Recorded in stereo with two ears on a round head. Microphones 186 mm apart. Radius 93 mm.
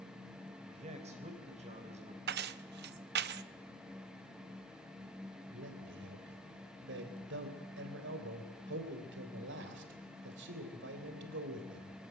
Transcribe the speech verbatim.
Meg dug at her elbow, hoping till the last that she would invite him to go with them.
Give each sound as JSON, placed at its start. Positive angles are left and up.
{"t": 0.6, "sound": "a man speaking", "side_deg": -35, "distance_m": 3.5}
{"t": 2.3, "sound": "keys jangling", "side_deg": -50, "distance_m": 0.6}
{"t": 5.5, "sound": "a man speaking", "side_deg": -65, "distance_m": 3.0}